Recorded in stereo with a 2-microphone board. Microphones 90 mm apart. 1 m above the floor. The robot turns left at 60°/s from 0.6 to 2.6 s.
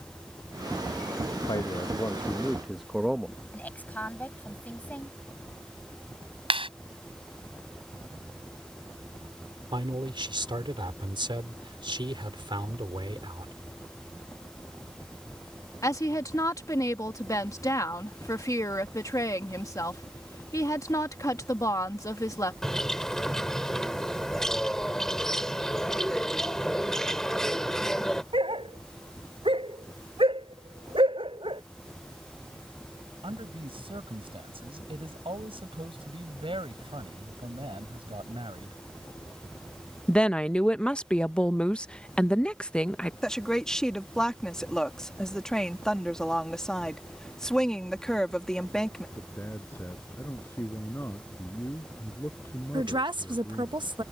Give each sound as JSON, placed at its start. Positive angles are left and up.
{"t": 1.5, "sound": "a man speaking", "azimuth_deg": 65}
{"t": 3.5, "sound": "a woman speaking", "side_deg": 20}
{"t": 6.5, "sound": "a clap", "side_deg": -85}
{"t": 9.7, "sound": "a man speaking", "side_deg": -65}
{"t": 15.8, "sound": "a woman speaking", "side_deg": 35}
{"t": 22.6, "sound": "a bird", "side_deg": 5}
{"t": 28.3, "sound": "a dog barking", "side_deg": -80}
{"t": 33.2, "sound": "a man speaking", "side_deg": -85}
{"t": 40.1, "sound": "a woman speaking", "side_deg": 10}
{"t": 43.2, "sound": "a woman speaking", "side_deg": 5}
{"t": 49.2, "sound": "a man speaking", "side_deg": 25}
{"t": 52.7, "sound": "a woman speaking", "side_deg": -60}